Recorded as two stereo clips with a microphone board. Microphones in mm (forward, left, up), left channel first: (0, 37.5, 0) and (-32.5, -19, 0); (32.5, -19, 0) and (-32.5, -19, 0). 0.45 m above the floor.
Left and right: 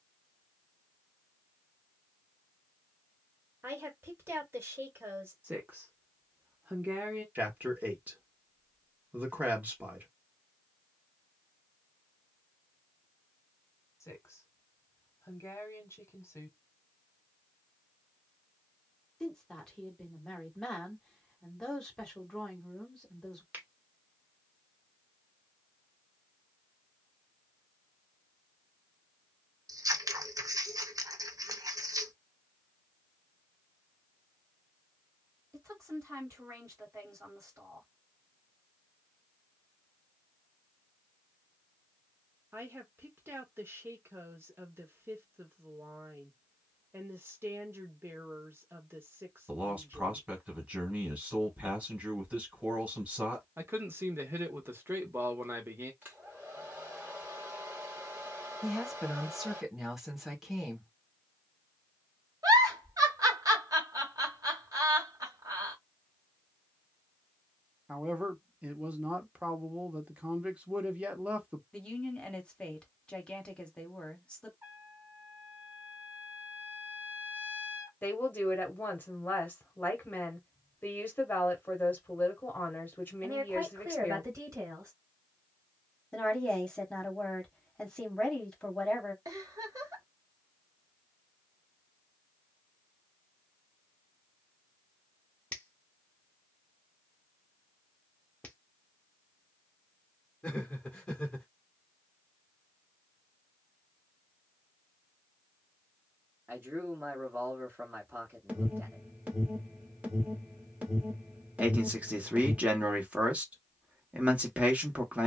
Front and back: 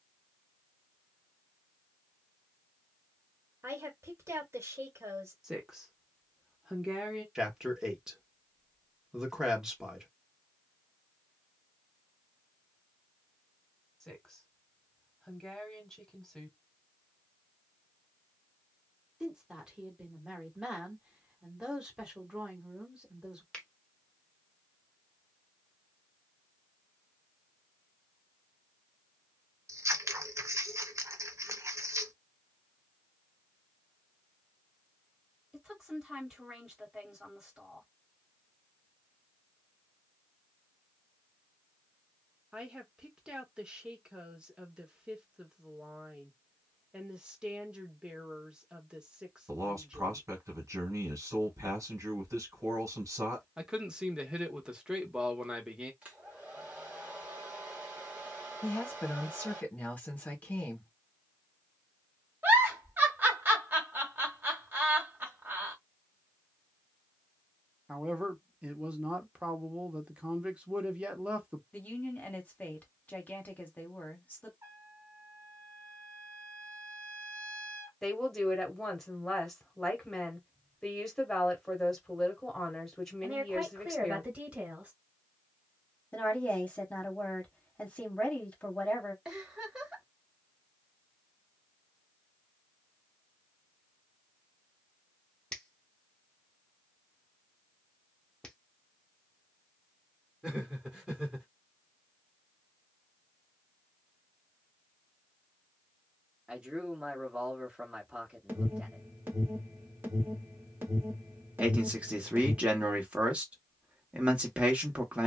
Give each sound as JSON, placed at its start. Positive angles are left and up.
{"t": 3.6, "sound": "a woman speaking", "azimuth_deg": -160, "distance_m": 1.3}
{"t": 5.4, "sound": "a woman speaking", "azimuth_deg": -115, "distance_m": 0.8}
{"t": 7.3, "sound": "a man speaking", "azimuth_deg": -110, "distance_m": 1.1}
{"t": 14.0, "sound": "a woman speaking", "azimuth_deg": 75, "distance_m": 1.0}
{"t": 19.2, "sound": "a woman speaking", "azimuth_deg": 125, "distance_m": 1.2}
{"t": 23.5, "sound": "a finger snap", "azimuth_deg": -75, "distance_m": 0.9}
{"t": 29.7, "sound": "scissors", "azimuth_deg": -140, "distance_m": 0.5}
{"t": 35.5, "sound": "a woman speaking", "azimuth_deg": -105, "distance_m": 1.8}
{"t": 42.5, "sound": "a woman speaking", "azimuth_deg": -115, "distance_m": 1.0}
{"t": 49.5, "sound": "a man speaking", "azimuth_deg": 175, "distance_m": 1.5}
{"t": 53.6, "sound": "a man speaking", "azimuth_deg": -115, "distance_m": 0.9}
{"t": 56.0, "sound": "a hair dryer", "azimuth_deg": -140, "distance_m": 1.3}
{"t": 58.6, "sound": "a woman speaking", "azimuth_deg": -35, "distance_m": 1.1}
{"t": 62.4, "sound": "a giggle", "azimuth_deg": -125, "distance_m": 1.3}
{"t": 67.9, "sound": "a man speaking", "azimuth_deg": -150, "distance_m": 0.7}
{"t": 71.7, "sound": "a woman speaking", "azimuth_deg": 10, "distance_m": 1.0}
{"t": 74.6, "sound": "a trumpet", "azimuth_deg": -165, "distance_m": 1.7}
{"t": 78.0, "sound": "a woman speaking", "azimuth_deg": 75, "distance_m": 1.2}
{"t": 83.2, "sound": "a woman speaking", "azimuth_deg": -115, "distance_m": 1.9}
{"t": 86.1, "sound": "a woman speaking", "azimuth_deg": 10, "distance_m": 1.1}
{"t": 89.2, "sound": "a giggle", "azimuth_deg": -105, "distance_m": 1.3}
{"t": 95.5, "sound": "a finger snap", "azimuth_deg": 50, "distance_m": 1.0}
{"t": 100.4, "sound": "laughter", "azimuth_deg": 120, "distance_m": 1.4}
{"t": 106.5, "sound": "a man speaking", "azimuth_deg": -125, "distance_m": 1.5}
{"t": 108.5, "sound": "an alarm", "azimuth_deg": -170, "distance_m": 1.6}
{"t": 111.6, "sound": "a man speaking", "azimuth_deg": -150, "distance_m": 1.1}